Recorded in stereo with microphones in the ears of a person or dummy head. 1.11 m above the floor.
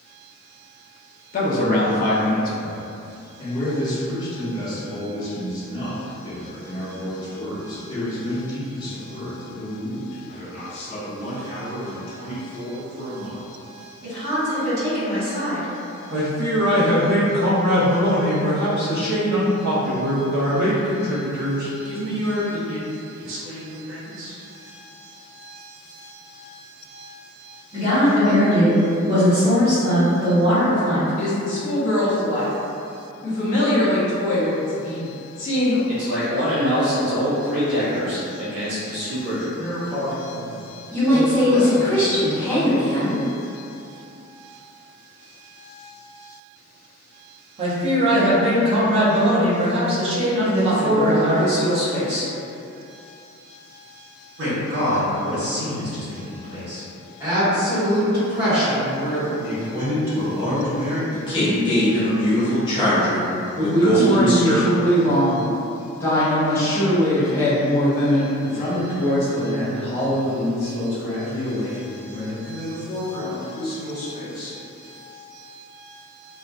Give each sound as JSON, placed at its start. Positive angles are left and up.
{"t": 1.3, "sound": "a man speaking", "side_deg": 45, "distance_m": 0.6}
{"t": 3.4, "sound": "a man speaking", "side_deg": 20, "distance_m": 0.8}
{"t": 10.3, "sound": "a man speaking", "side_deg": 30, "distance_m": 1.1}
{"t": 14.0, "sound": "a woman speaking", "side_deg": -65, "distance_m": 1.5}
{"t": 16.1, "sound": "a man speaking", "side_deg": -50, "distance_m": 0.8}
{"t": 21.9, "sound": "a woman speaking", "side_deg": -70, "distance_m": 0.8}
{"t": 27.7, "sound": "a woman speaking", "side_deg": -20, "distance_m": 1.2}
{"t": 31.2, "sound": "a woman speaking", "side_deg": 35, "distance_m": 0.8}
{"t": 35.9, "sound": "a man speaking", "side_deg": -85, "distance_m": 1.1}
{"t": 39.6, "sound": "a man speaking", "side_deg": -10, "distance_m": 0.8}
{"t": 40.9, "sound": "a woman speaking", "side_deg": 10, "distance_m": 1.1}
{"t": 47.6, "sound": "a man speaking", "side_deg": -40, "distance_m": 0.6}
{"t": 50.4, "sound": "a woman speaking", "side_deg": -40, "distance_m": 1.3}
{"t": 54.4, "sound": "a man speaking", "side_deg": -80, "distance_m": 1.0}
{"t": 57.2, "sound": "a woman speaking", "side_deg": -20, "distance_m": 1.4}
{"t": 59.4, "sound": "a man speaking", "side_deg": -15, "distance_m": 0.6}
{"t": 61.1, "sound": "a man speaking", "side_deg": 25, "distance_m": 0.6}
{"t": 63.6, "sound": "a woman speaking", "side_deg": 15, "distance_m": 0.6}
{"t": 68.4, "sound": "a man speaking", "side_deg": 30, "distance_m": 0.8}
{"t": 72.4, "sound": "a woman speaking", "side_deg": -5, "distance_m": 1.2}